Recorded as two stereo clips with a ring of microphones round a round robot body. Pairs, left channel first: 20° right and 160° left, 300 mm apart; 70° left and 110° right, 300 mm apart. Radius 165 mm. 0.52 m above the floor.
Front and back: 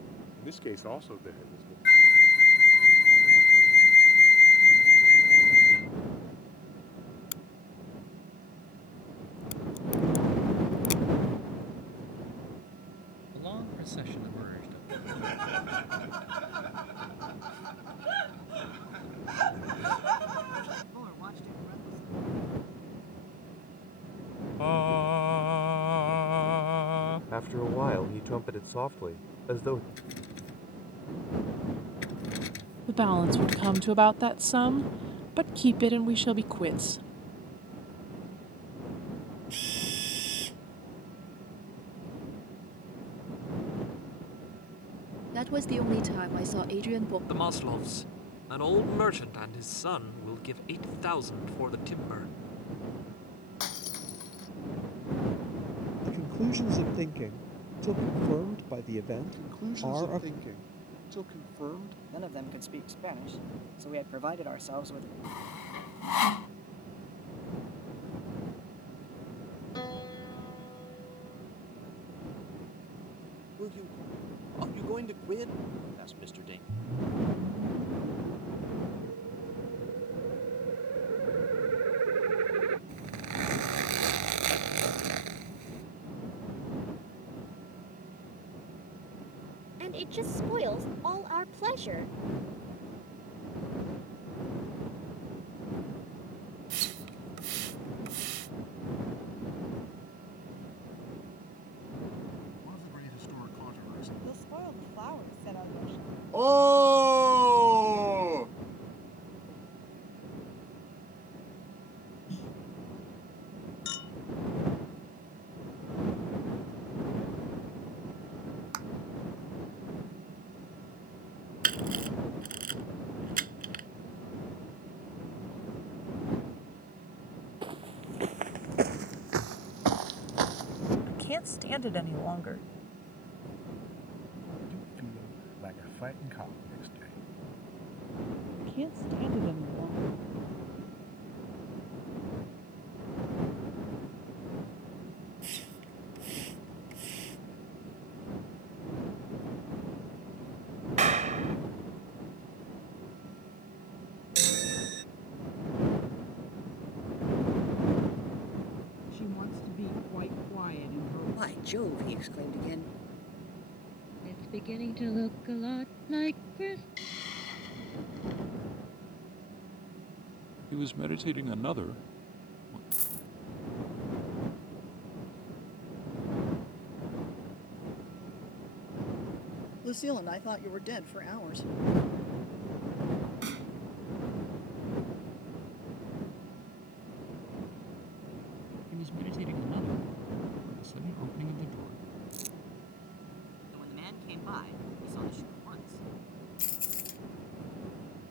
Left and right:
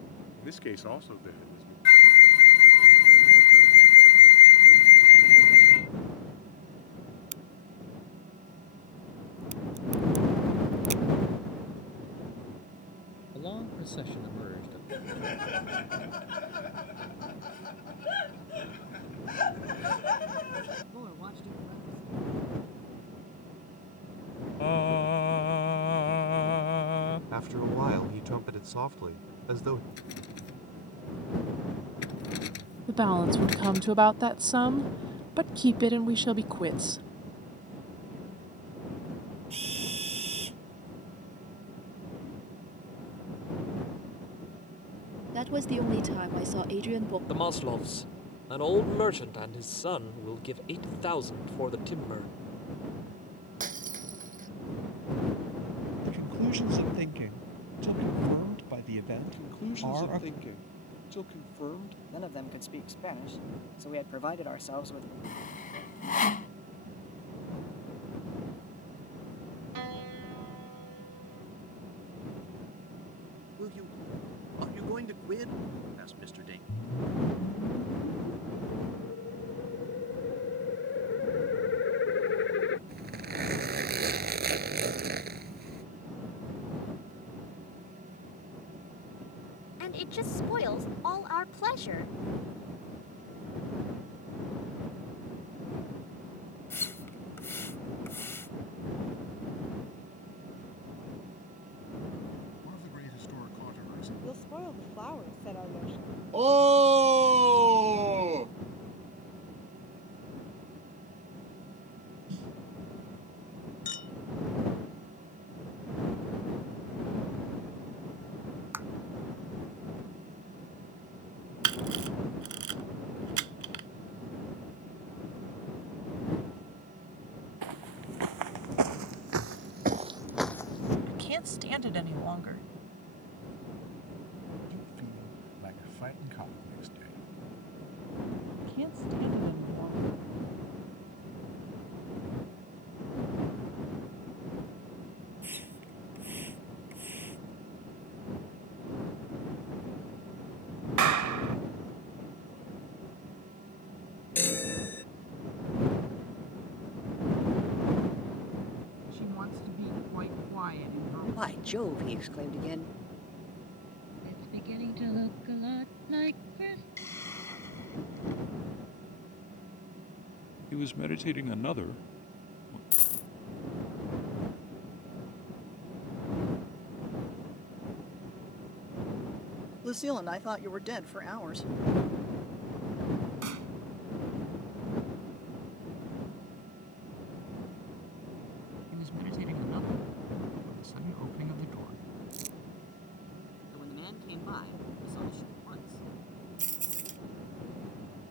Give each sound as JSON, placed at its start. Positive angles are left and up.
{"t": 0.4, "sound": "a man speaking", "azimuth_deg": 25}
{"t": 1.9, "sound": "a flute", "azimuth_deg": 35}
{"t": 7.3, "sound": "a crack", "azimuth_deg": -45}
{"t": 13.3, "sound": "a man speaking", "azimuth_deg": 140}
{"t": 14.9, "sound": "laughter", "azimuth_deg": 130}
{"t": 20.9, "sound": "a man speaking", "azimuth_deg": 175}
{"t": 24.6, "sound": "singing", "azimuth_deg": 10}
{"t": 27.3, "sound": "a man speaking", "azimuth_deg": -105}
{"t": 29.9, "sound": "a rattle", "azimuth_deg": 25}
{"t": 32.9, "sound": "a woman speaking", "azimuth_deg": -160}
{"t": 39.5, "sound": "a drill", "azimuth_deg": 175}
{"t": 45.3, "sound": "a woman speaking", "azimuth_deg": -160}
{"t": 47.3, "sound": "a man speaking", "azimuth_deg": -5}
{"t": 53.6, "sound": "breaking glass", "azimuth_deg": -50}
{"t": 56.0, "sound": "a man speaking", "azimuth_deg": -120}
{"t": 59.3, "sound": "a man speaking", "azimuth_deg": 100}
{"t": 62.1, "sound": "a man speaking", "azimuth_deg": 110}
{"t": 65.2, "sound": "sawing", "azimuth_deg": 5}
{"t": 69.8, "sound": "a piano", "azimuth_deg": -100}
{"t": 73.6, "sound": "a man speaking", "azimuth_deg": -135}
{"t": 76.7, "sound": "a whoosh", "azimuth_deg": 120}
{"t": 82.9, "sound": "a zipper", "azimuth_deg": -170}
{"t": 89.8, "sound": "a woman speaking", "azimuth_deg": 90}
{"t": 96.7, "sound": "a splash", "azimuth_deg": 150}
{"t": 102.6, "sound": "a man speaking", "azimuth_deg": 15}
{"t": 104.2, "sound": "a woman speaking", "azimuth_deg": 155}
{"t": 106.3, "sound": "a shout", "azimuth_deg": -135}
{"t": 112.3, "sound": "a snare drum", "azimuth_deg": -90}
{"t": 113.8, "sound": "a clink", "azimuth_deg": 5}
{"t": 118.7, "sound": "tapping", "azimuth_deg": 165}
{"t": 121.6, "sound": "a camera shutter", "azimuth_deg": -140}
{"t": 127.6, "sound": "footsteps", "azimuth_deg": -130}
{"t": 131.1, "sound": "a woman speaking", "azimuth_deg": -105}
{"t": 134.7, "sound": "a man speaking", "azimuth_deg": -120}
{"t": 138.5, "sound": "a woman speaking", "azimuth_deg": -135}
{"t": 145.4, "sound": "a splash", "azimuth_deg": 165}
{"t": 151.0, "sound": "a clap", "azimuth_deg": -135}
{"t": 154.3, "sound": "a chime", "azimuth_deg": 150}
{"t": 159.1, "sound": "a woman speaking", "azimuth_deg": -90}
{"t": 161.4, "sound": "a man speaking", "azimuth_deg": -15}
{"t": 164.2, "sound": "singing", "azimuth_deg": -110}
{"t": 167.0, "sound": "a hiss", "azimuth_deg": -15}
{"t": 170.7, "sound": "a man speaking", "azimuth_deg": 105}
{"t": 172.9, "sound": "a dropped coin", "azimuth_deg": 70}
{"t": 179.8, "sound": "a woman speaking", "azimuth_deg": -25}
{"t": 183.4, "sound": "a snare drum", "azimuth_deg": -150}
{"t": 188.9, "sound": "a man speaking", "azimuth_deg": -135}
{"t": 192.3, "sound": "crumpling", "azimuth_deg": -130}
{"t": 193.7, "sound": "a man speaking", "azimuth_deg": 145}
{"t": 196.6, "sound": "keys jangling", "azimuth_deg": -65}